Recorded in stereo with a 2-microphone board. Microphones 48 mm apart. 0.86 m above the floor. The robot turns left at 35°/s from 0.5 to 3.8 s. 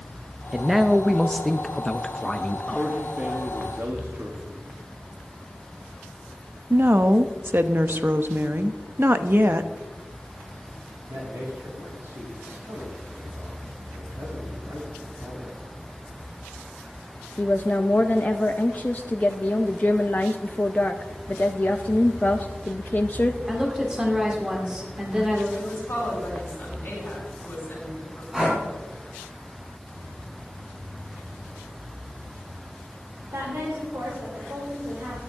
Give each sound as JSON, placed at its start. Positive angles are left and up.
{"t": 0.5, "sound": "a man speaking", "side_deg": -5, "distance_m": 0.6}
{"t": 2.7, "sound": "a man speaking", "azimuth_deg": -15, "distance_m": 1.3}
{"t": 6.7, "sound": "a woman speaking", "side_deg": -45, "distance_m": 0.7}
{"t": 11.1, "sound": "a man speaking", "side_deg": -60, "distance_m": 6.5}
{"t": 17.4, "sound": "a woman speaking", "side_deg": 35, "distance_m": 0.6}
{"t": 23.5, "sound": "a woman speaking", "side_deg": -15, "distance_m": 2.0}
{"t": 25.6, "sound": "a woman speaking", "side_deg": 40, "distance_m": 6.5}
{"t": 28.3, "sound": "breathing", "side_deg": -15, "distance_m": 4.0}
{"t": 33.3, "sound": "a woman speaking", "side_deg": -80, "distance_m": 3.5}